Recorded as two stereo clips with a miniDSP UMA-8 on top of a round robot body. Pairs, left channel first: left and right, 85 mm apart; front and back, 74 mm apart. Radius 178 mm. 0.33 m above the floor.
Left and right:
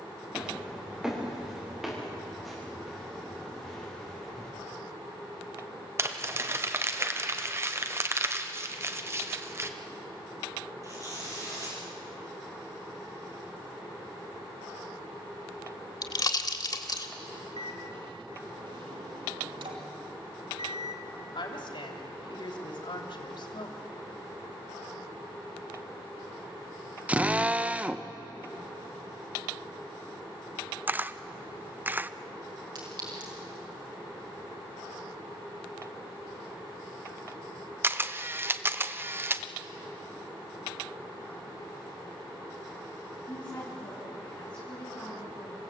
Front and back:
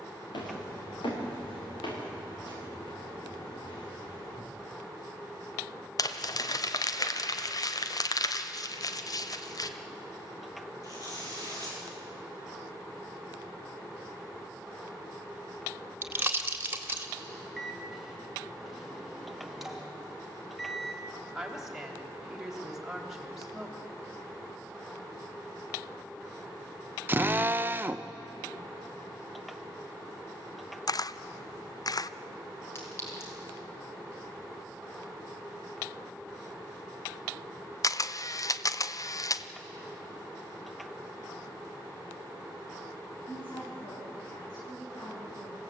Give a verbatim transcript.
I was standing because this armchair smoking. Inside the book, perhaps, we will find the book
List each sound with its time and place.
0.3 s footsteps: 10° right, 6.5 m; by 4.5 s 10° left, 7 m
6.0 s crumpling: 30° right, 1.4 m
10.8 s tearing paper: 40° right, 8 m
16.0 s a pop: 120° left, 1.8 m
17.6 s a microwave: 90° right, 3 m
21.4 s a woman speaking: 95° left, 3 m
27.1 s a drill: 150° right, 1.0 m
30.9 s a camera shutter: 25° right, 0.6 m
32.8 s a clink: 55° right, 5.5 m
37.8 s a camera shutter: 30° right, 0.9 m
43.2 s a woman speaking: 15° left, 6.5 m